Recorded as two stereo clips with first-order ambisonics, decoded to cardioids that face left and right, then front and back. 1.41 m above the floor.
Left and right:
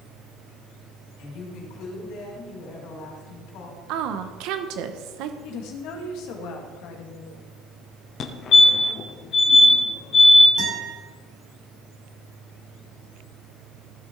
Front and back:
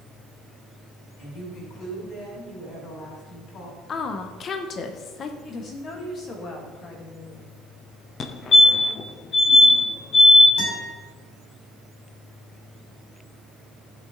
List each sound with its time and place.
1.2 s a woman speaking: 55° left, 5.5 m
3.9 s a woman speaking: 60° right, 0.8 m
5.4 s a woman speaking: 60° left, 2.5 m
8.2 s a fire alarm: 50° left, 0.9 m
10.6 s a guitar: 40° right, 4.5 m